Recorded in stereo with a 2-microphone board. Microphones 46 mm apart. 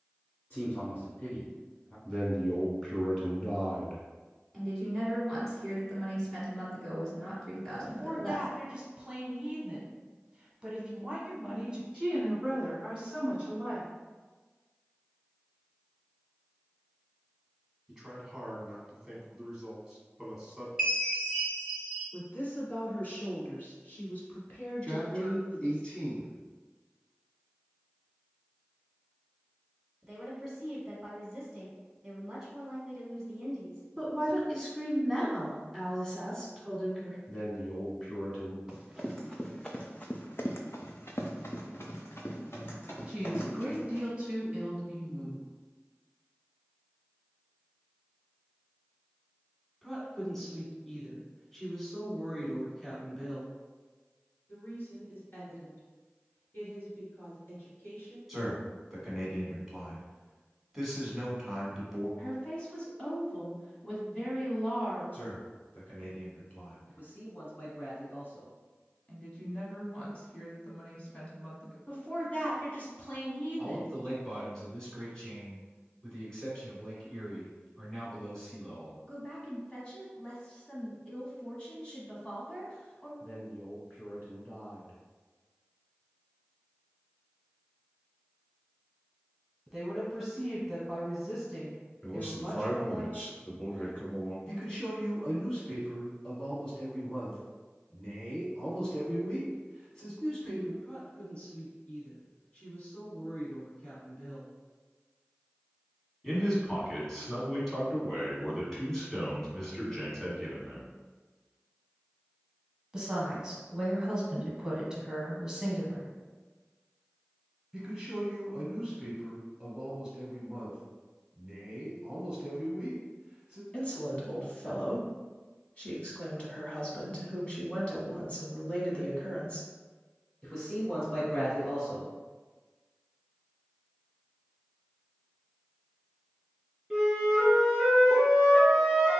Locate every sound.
0.5 s a man speaking: 30° left (ahead or behind), 1.4 m
2.0 s a man speaking: 15° left (ahead or behind), 1.4 m
4.5 s a woman speaking: 10° left (ahead or behind), 1.7 m
7.8 s a woman speaking: 20° right (ahead or behind), 1.0 m
11.9 s a woman speaking: 20° right (ahead or behind), 1.8 m
17.9 s a man speaking: 10° right (ahead or behind), 1.2 m
20.8 s a chime: 15° right (ahead or behind), 1.4 m
22.1 s a woman speaking: 40° left (ahead or behind), 1.6 m
24.8 s a man speaking: 25° left (ahead or behind), 1.1 m
30.0 s a woman speaking: 5° right (ahead or behind), 1.3 m
34.0 s a woman speaking: 5° left (ahead or behind), 1.7 m
37.3 s a man speaking: 20° left (ahead or behind), 1.5 m
38.7 s running footsteps: 10° right (ahead or behind), 0.9 m; by 44.1 s 60° left (ahead or behind), 2 m
43.1 s a woman speaking: 20° right (ahead or behind), 1.5 m
49.8 s a woman speaking: 5° left (ahead or behind), 1.6 m
54.5 s a woman speaking: 45° left (ahead or behind), 1.4 m
58.3 s a man speaking: 5° right (ahead or behind), 1.3 m
62.2 s a woman speaking: 20° left (ahead or behind), 1.1 m
65.1 s a man speaking: 40° left (ahead or behind), 1.9 m
66.9 s a man speaking: 50° left (ahead or behind), 1.8 m
69.1 s a woman speaking: 20° left (ahead or behind), 1.1 m
71.9 s a woman speaking: 35° left (ahead or behind), 1.6 m
73.6 s a man speaking: 10° left (ahead or behind), 1.9 m
79.1 s a woman speaking: 20° left (ahead or behind), 1.0 m
83.2 s a man speaking: 50° left (ahead or behind), 1.8 m
89.7 s a woman speaking: centre (ahead or behind), 1.1 m
92.0 s a man speaking: 40° left (ahead or behind), 1.8 m
94.5 s a man speaking: 15° left (ahead or behind), 1.6 m
100.8 s a woman speaking: 20° left (ahead or behind), 1.4 m
106.2 s a man speaking: 5° left (ahead or behind), 1.4 m
112.9 s a woman speaking: 15° right (ahead or behind), 1.0 m
117.7 s a man speaking: centre (ahead or behind), 1.2 m
123.7 s a woman speaking: 25° left (ahead or behind), 1.1 m
130.4 s a man speaking: 15° left (ahead or behind), 1.5 m
136.9 s a flute: 5° right (ahead or behind), 1.4 m